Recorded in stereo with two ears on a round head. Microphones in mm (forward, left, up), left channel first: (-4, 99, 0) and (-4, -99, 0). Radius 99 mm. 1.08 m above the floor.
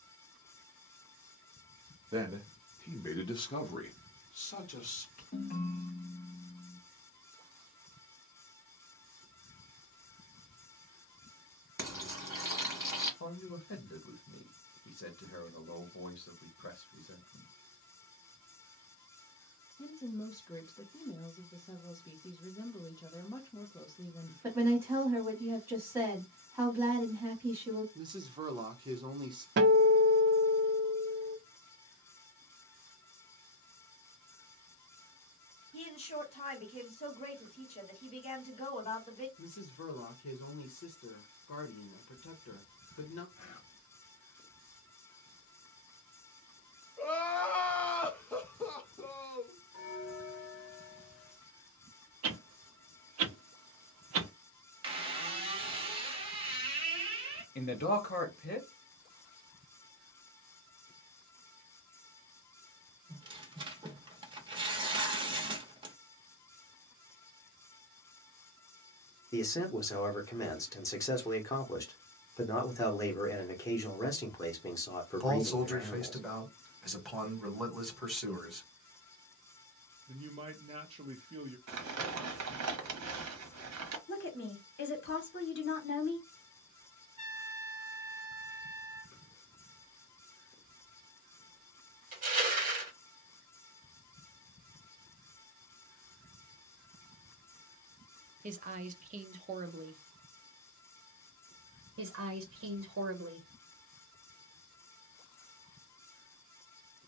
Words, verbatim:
Then he made a discovery. Such a... Are you offended with me? He said to her in a low voice of repressed resentment. Hence, in most groups, the females of the several species resemble each other much more closely than... But when I tell her what you have just said, how glad and happy she will... Missus Verloc is only... He in a short time became so great a teacher that he began to go about the bit... Missus Verloc, his only sister, guardian, and protector, could not... In the Dockheart pit? The ascent was, however, commenced and successfully accomplished, but not without labor and an occasional resting place being sought for breeding. Paul Soldier faced about as upon relentless pursuers. Then you might naturally feel your... Look at me. Is it possible you do not know me? His eyes pained horribly. His eyes pained horribly.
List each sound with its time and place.
2.1 s a man speaking: 20° right (ahead or behind), 0.6 m; by 5.2 s 40° left (ahead or behind), 1.4 m
5.3 s a ringtone: 35° left (ahead or behind), 0.6 m
11.8 s frying: 15° right (ahead or behind), 1.4 m
13.2 s a man speaking: 50° left (ahead or behind), 0.8 m
19.8 s a woman speaking: 15° left (ahead or behind), 0.6 m
24.4 s a woman speaking: 10° right (ahead or behind), 1.1 m
27.9 s a man speaking: 20° right (ahead or behind), 0.7 m
29.6 s a guitar: 50° right (ahead or behind), 0.5 m
35.7 s a woman speaking: 30° left (ahead or behind), 1.2 m
39.4 s a man speaking: 60° left (ahead or behind), 0.7 m
43.4 s whispering: 85° left, 0.8 m
47.0 s crying: 5° left (ahead or behind), 0.6 m
49.7 s a bell: 70° left (ahead or behind), 0.8 m
52.2 s a whoosh: 65° right (ahead or behind), 0.6 m
54.8 s a squeak: 25° right (ahead or behind), 0.7 m
57.5 s a man speaking: 40° left (ahead or behind), 0.9 m
63.1 s tearing paper: 20° right (ahead or behind), 0.8 m
69.3 s a man speaking: 15° left (ahead or behind), 0.9 m
75.2 s a man speaking: centre (ahead or behind), 1.4 m
80.1 s a man speaking: 25° right (ahead or behind), 0.5 m
81.7 s crumpling: 80° right, 0.9 m
84.1 s a woman speaking: 55° left (ahead or behind), 1.3 m
87.2 s a trumpet: 20° right (ahead or behind), 1.0 m
92.1 s crushing: 40° right (ahead or behind), 0.9 m
98.4 s a woman speaking: 35° right (ahead or behind), 0.5 m
102.0 s a woman speaking: 65° right (ahead or behind), 0.7 m